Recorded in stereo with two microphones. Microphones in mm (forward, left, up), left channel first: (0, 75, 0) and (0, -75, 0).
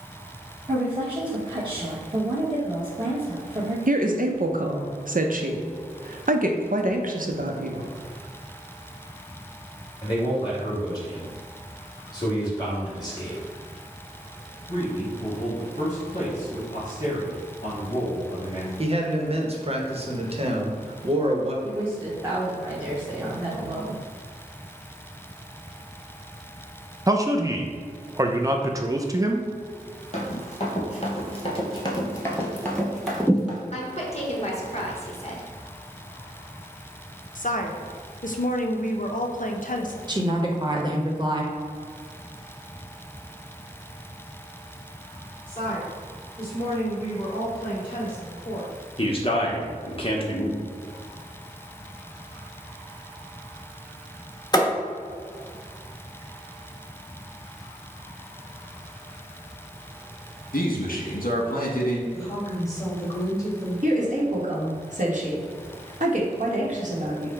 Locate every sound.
0.7 s a woman speaking: 30° right (ahead or behind), 1.2 m
3.9 s a woman speaking: 65° right (ahead or behind), 0.6 m
10.0 s a man speaking: 30° left (ahead or behind), 1.9 m
14.7 s a man speaking: 55° left (ahead or behind), 1.5 m
18.8 s a man speaking: 40° right (ahead or behind), 0.8 m
21.6 s a woman speaking: 15° right (ahead or behind), 0.9 m
27.1 s a man speaking: 25° right (ahead or behind), 0.5 m
30.1 s running footsteps: 50° left (ahead or behind), 1.7 m; by 33.6 s 5° right (ahead or behind), 1.7 m
33.7 s a woman speaking: 45° left (ahead or behind), 1.1 m
37.4 s a woman speaking: 60° left (ahead or behind), 0.6 m
40.1 s a woman speaking: 30° right (ahead or behind), 0.8 m
45.5 s a woman speaking: 35° left (ahead or behind), 2.0 m
49.0 s a man speaking: 40° left (ahead or behind), 0.9 m
54.5 s a thud: 25° left (ahead or behind), 0.9 m
60.5 s a man speaking: 70° left (ahead or behind), 1.3 m
62.1 s a woman speaking: 20° left (ahead or behind), 2.0 m
63.8 s a woman speaking: 55° right (ahead or behind), 1.3 m